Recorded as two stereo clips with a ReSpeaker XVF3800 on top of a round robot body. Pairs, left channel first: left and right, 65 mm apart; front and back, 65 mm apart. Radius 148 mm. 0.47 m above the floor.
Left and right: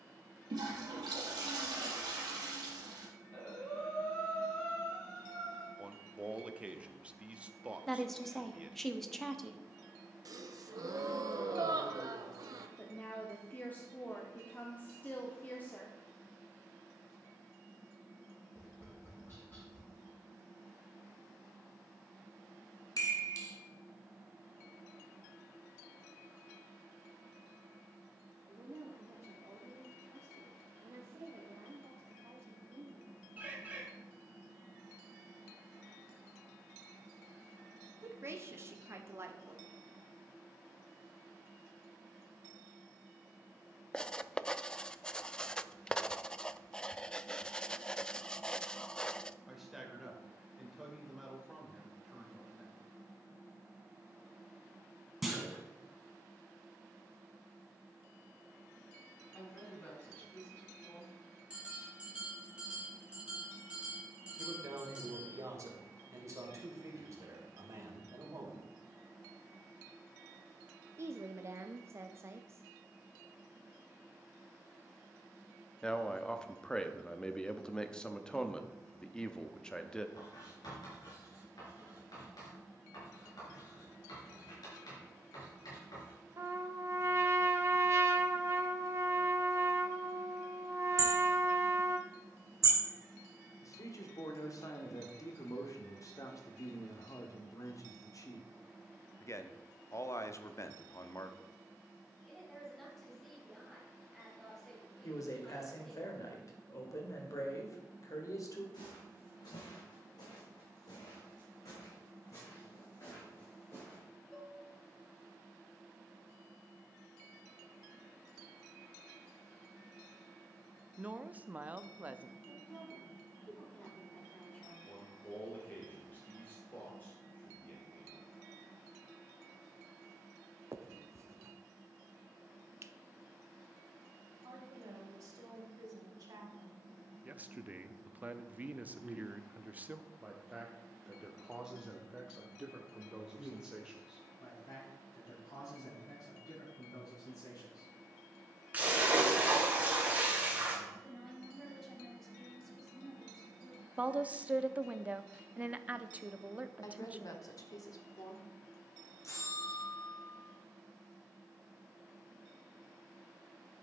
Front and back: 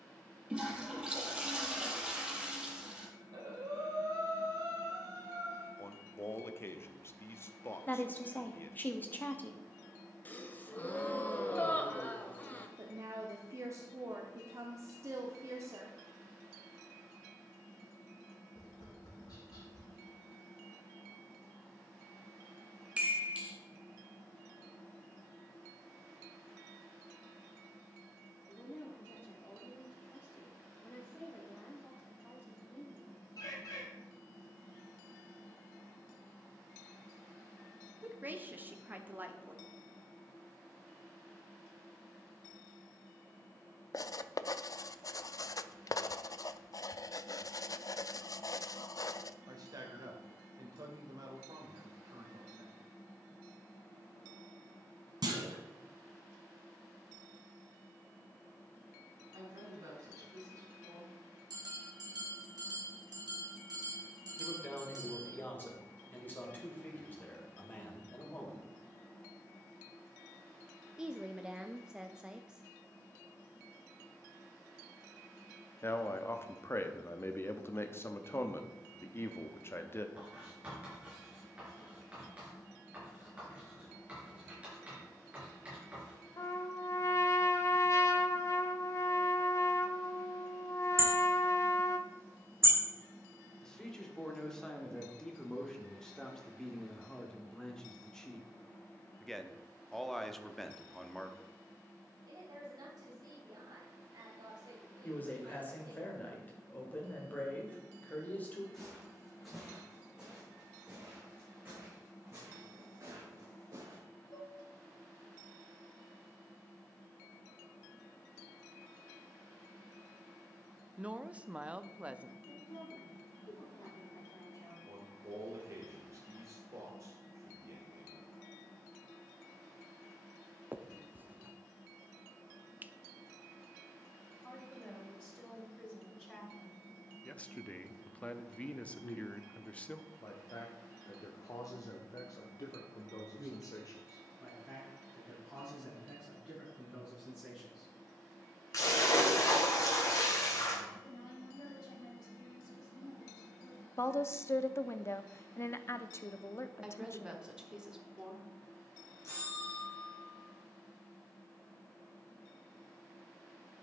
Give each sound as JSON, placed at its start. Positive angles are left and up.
{"t": 0.5, "sound": "a toilet flushing", "azimuth_deg": -100, "distance_m": 3.0}
{"t": 3.2, "sound": "breathing", "azimuth_deg": 155, "distance_m": 3.5}
{"t": 5.8, "sound": "a man speaking", "azimuth_deg": -25, "distance_m": 1.1}
{"t": 7.9, "sound": "a woman speaking", "azimuth_deg": 10, "distance_m": 1.4}
{"t": 10.2, "sound": "a gasp", "azimuth_deg": -65, "distance_m": 1.0}
{"t": 12.8, "sound": "a woman speaking", "azimuth_deg": 150, "distance_m": 1.2}
{"t": 18.6, "sound": "tapping", "azimuth_deg": 30, "distance_m": 5.0}
{"t": 23.0, "sound": "a chime", "azimuth_deg": 110, "distance_m": 2.5}
{"t": 28.5, "sound": "a woman speaking", "azimuth_deg": -55, "distance_m": 2.5}
{"t": 33.4, "sound": "a bird", "azimuth_deg": -25, "distance_m": 2.5}
{"t": 38.0, "sound": "a woman speaking", "azimuth_deg": -125, "distance_m": 1.5}
{"t": 43.9, "sound": "writing", "azimuth_deg": 15, "distance_m": 0.6}
{"t": 49.5, "sound": "a man speaking", "azimuth_deg": -175, "distance_m": 2.5}
{"t": 55.2, "sound": "a clunk", "azimuth_deg": 180, "distance_m": 1.6}
{"t": 59.3, "sound": "a woman speaking", "azimuth_deg": 150, "distance_m": 5.0}
{"t": 61.5, "sound": "a bell", "azimuth_deg": -165, "distance_m": 3.5}
{"t": 64.4, "sound": "a man speaking", "azimuth_deg": -60, "distance_m": 3.5}
{"t": 71.0, "sound": "a woman speaking", "azimuth_deg": -105, "distance_m": 0.9}
{"t": 75.8, "sound": "a man speaking", "azimuth_deg": 20, "distance_m": 1.2}
{"t": 80.2, "sound": "writing", "azimuth_deg": 110, "distance_m": 5.0}
{"t": 86.4, "sound": "a trumpet", "azimuth_deg": -45, "distance_m": 1.2}
{"t": 91.0, "sound": "hammering", "azimuth_deg": -125, "distance_m": 3.0}
{"t": 93.6, "sound": "a man speaking", "azimuth_deg": 80, "distance_m": 2.0}
{"t": 99.2, "sound": "a man speaking", "azimuth_deg": 85, "distance_m": 1.0}
{"t": 102.3, "sound": "a woman speaking", "azimuth_deg": 175, "distance_m": 3.5}
{"t": 105.0, "sound": "a man speaking", "azimuth_deg": 65, "distance_m": 3.0}
{"t": 108.7, "sound": "footsteps", "azimuth_deg": 85, "distance_m": 3.0}
{"t": 114.3, "sound": "dishes clattering", "azimuth_deg": 10, "distance_m": 3.5}
{"t": 121.0, "sound": "a woman speaking", "azimuth_deg": -125, "distance_m": 0.7}
{"t": 122.5, "sound": "a woman speaking", "azimuth_deg": 30, "distance_m": 5.5}
{"t": 124.9, "sound": "a man speaking", "azimuth_deg": 145, "distance_m": 2.5}
{"t": 130.7, "sound": "a finger snap", "azimuth_deg": -120, "distance_m": 0.8}
{"t": 134.4, "sound": "a woman speaking", "azimuth_deg": -80, "distance_m": 3.5}
{"t": 137.2, "sound": "a man speaking", "azimuth_deg": -50, "distance_m": 0.9}
{"t": 139.0, "sound": "a man speaking", "azimuth_deg": -15, "distance_m": 1.3}
{"t": 143.4, "sound": "a man speaking", "azimuth_deg": 105, "distance_m": 6.0}
{"t": 148.7, "sound": "a splash", "azimuth_deg": -25, "distance_m": 3.0}
{"t": 151.0, "sound": "a woman speaking", "azimuth_deg": 5, "distance_m": 5.0}
{"t": 154.0, "sound": "a woman speaking", "azimuth_deg": -30, "distance_m": 0.9}
{"t": 156.8, "sound": "a woman speaking", "azimuth_deg": 105, "distance_m": 1.5}
{"t": 159.2, "sound": "a bell", "azimuth_deg": 50, "distance_m": 4.5}